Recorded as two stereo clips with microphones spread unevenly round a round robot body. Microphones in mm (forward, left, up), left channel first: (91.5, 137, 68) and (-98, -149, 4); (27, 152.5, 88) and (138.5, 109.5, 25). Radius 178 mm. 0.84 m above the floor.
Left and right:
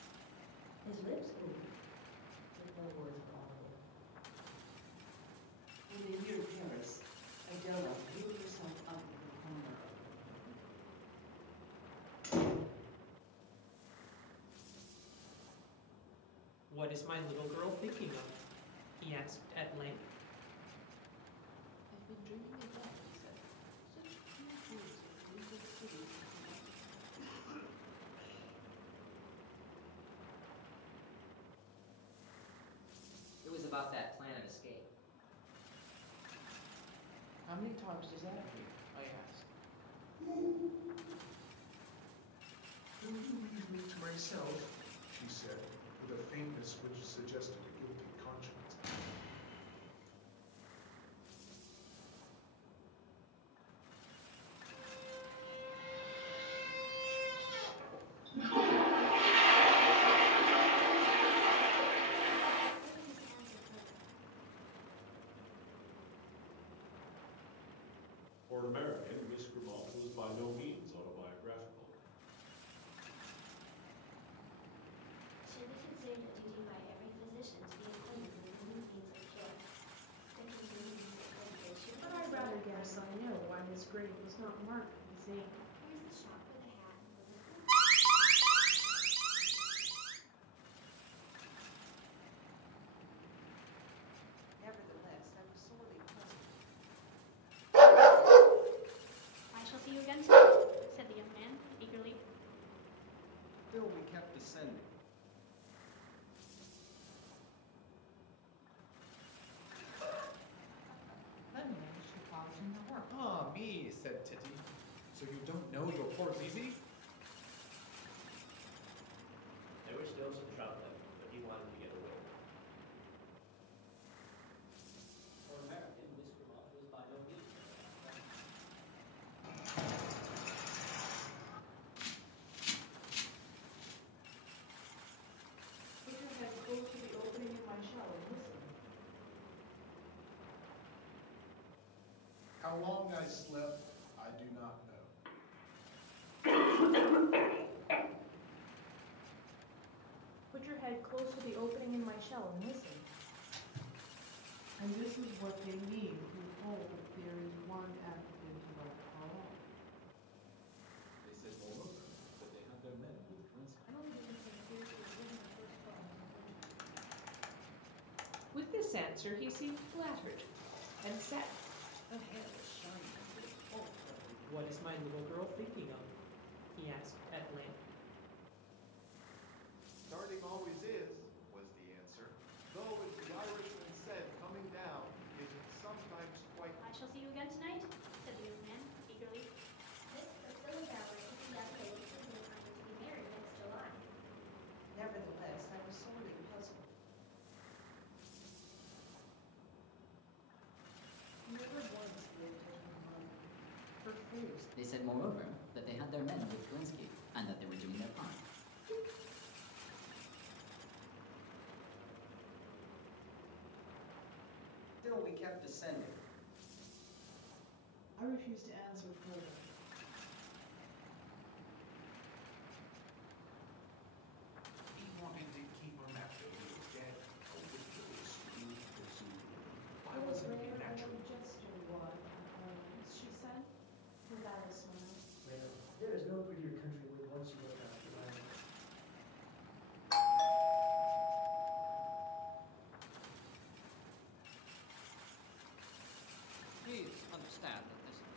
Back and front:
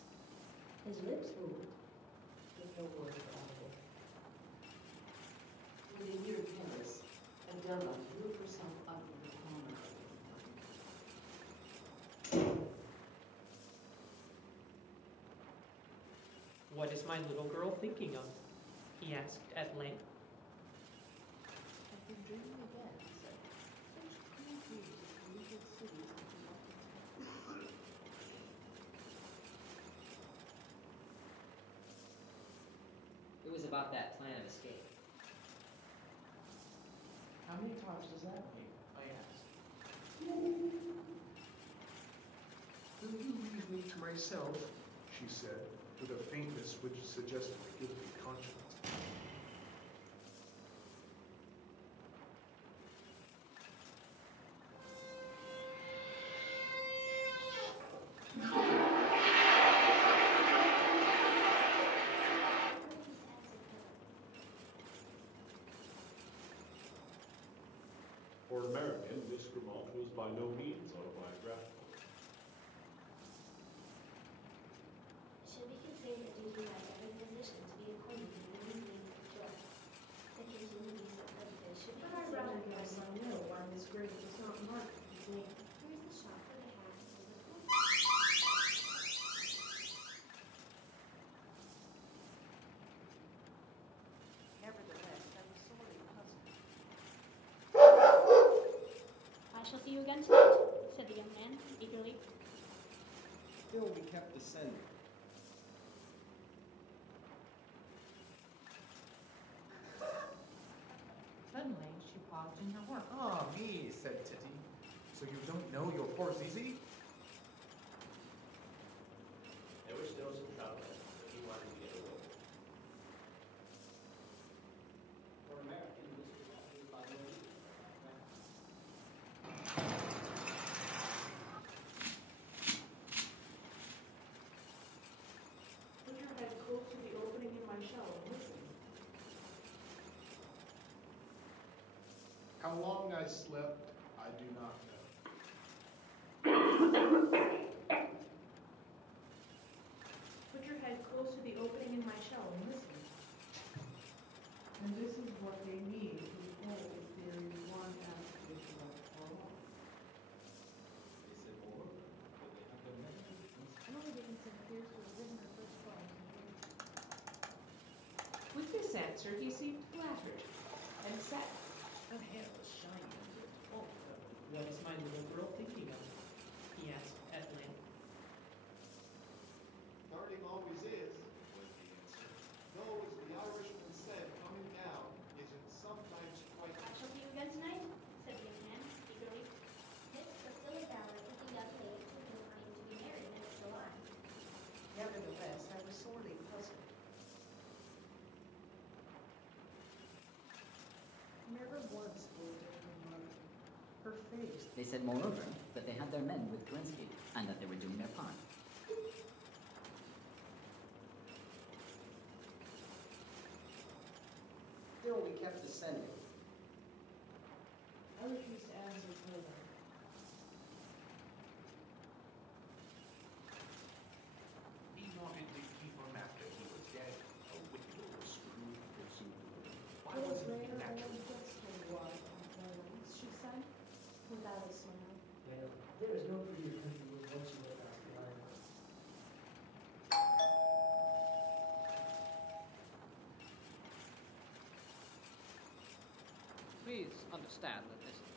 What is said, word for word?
His lips moved, but no words were audible. Within your palace, Adela blew herself up with a fire. What is my little girl thinking of? He asked at length. I've been dreaming again, he said. Such cruel dreams of polluted cities and corrupted. It was about that plan of escape. How many times does that mean? I asked. Will you leave me to myself? She said, with a faintness which suggested a guilty conscience. For an American, Miss Grammont was by no means autobiographical. Should we consider it a duty by every physician to be acquainted with the new means of cure? The continued use of predators should be considered. But I'd rather guess I know why his grave was not marked with his name. Where's the shop for the hat and for the food? Nevertheless, I was sorely puzzled. I shall see you again tonight, said the young man, eagerly. Still we kept descending. Suddenly, she paused in her work. Ah, me, said Titty. So you don't know your poor Zizi? There was still some trouble left, but he wanted to get away. For an American, Miss Grammont was by no means autobiographical. Put your head close to the opening in my shell and listen. How long I slept, I do not know. Put your head close to the opening in my shell and listen. And this is what they mean who hold there is one active intellect for all. They said more murder, but they have their method of dressing. Emily Dickinson appears to have written her first poems in Portuguese. With this answer, he seemed flattered and said, her hair was shiny under it, all curly. What is my little girl thinking of? He asked at length. Starting always is, was the answer. Though, as the Irishman said, coming down isn't sometimes quite... I shall see you again tonight, said the young man, eagerly. Miss Priscilla Ballard is the young lady to whom I am to be married next July. Nevertheless, I was sorely puzzled. He never once looked at her mother. Her face. They said moreover that they had their men with Kerensky and that they were doing their part. Still, we kept descending. I refused to answer further. He wanted to keep him after he was dead. A wicked old screw, pursued the woman. Why what wasn't it natural? What a gesture you are, Count Marlanx, she said, without a smile. I know. There is no prettier country wood once you look past the Ironwood. Please understand that this is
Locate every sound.
0.8 s a woman speaking: 30° left, 1.5 m; by 3.8 s 40° left, 3 m
5.9 s a woman speaking: 60° right, 1.6 m
12.2 s a door slam: 145° left, 0.7 m
16.7 s a woman speaking: 40° left, 0.9 m
21.9 s a woman speaking: 60° left, 1.1 m
27.2 s a cough: 75° left, 1.2 m
33.4 s a man speaking: 100° left, 0.7 m
37.5 s a woman speaking: 55° right, 0.7 m
40.2 s a shout: 45° right, 2 m
43.0 s a man speaking: 65° left, 1.3 m
48.8 s an explosion: 10° right, 0.6 m
54.7 s a squeak: 60° right, 1.5 m
57.8 s a toilet flushing: 45° right, 0.5 m
62.8 s a woman speaking: 80° right, 0.7 m
68.5 s a man speaking: 70° left, 1.4 m
75.4 s a woman speaking: 5° right, 2.5 m
82.0 s a woman speaking: straight behind, 0.7 m
85.8 s a woman speaking: 10° left, 2 m
87.7 s an alarm: 120° right, 0.5 m
94.6 s a woman speaking: 65° left, 1.1 m
97.7 s a dog barking: 150° right, 0.5 m
99.5 s a woman speaking: 85° left, 0.7 m
103.7 s a man speaking: 110° left, 0.6 m
109.7 s laughter: 30° left, 2.5 m
111.5 s a woman speaking: 75° left, 1.6 m
113.1 s a man speaking: 15° right, 0.6 m
119.8 s a man speaking: 80° right, 1.0 m
125.5 s a man speaking: 50° left, 2.5 m
129.4 s keys jangling: 50° left, 0.5 m
132.0 s a bird: 50° left, 0.8 m
136.1 s a woman speaking: 45° right, 1.8 m
142.6 s a man speaking: 55° left, 1.6 m
145.2 s a cough: 25° left, 2.0 m
150.5 s a woman speaking: 165° left, 0.7 m
153.2 s tearing paper: 90° right, 0.9 m
154.8 s a woman speaking: 145° right, 0.8 m
161.2 s a man speaking: 75° right, 1.6 m
163.9 s a woman speaking: 50° left, 1.0 m
166.6 s typing on a keyboard: 60° left, 0.6 m
168.5 s a woman speaking: 55° right, 0.7 m
170.6 s dripping: 75° left, 0.6 m
172.1 s a man speaking: 130° left, 0.7 m
174.5 s a woman speaking: 175° left, 0.6 m
180.1 s a man speaking: 165° right, 0.9 m
186.8 s a woman speaking: 45° right, 1.3 m
190.1 s a woman speaking: 10° right, 1.8 m
194.9 s a woman speaking: 60° left, 1.9 m
201.5 s a woman speaking: 40° left, 1.3 m
204.8 s a man speaking: 60° left, 1.0 m
208.9 s a cowbell: 55° left, 2.5 m
215.0 s a man speaking: 30° left, 1.6 m
218.2 s a woman speaking: 85° right, 1.2 m
224.9 s a man speaking: 25° left, 1.3 m
230.1 s a woman speaking: 40° left, 1.1 m
235.4 s a man speaking: 10° right, 1.9 m
240.1 s a doorbell: 140° left, 1.0 m
246.8 s a man speaking: 40° left, 0.6 m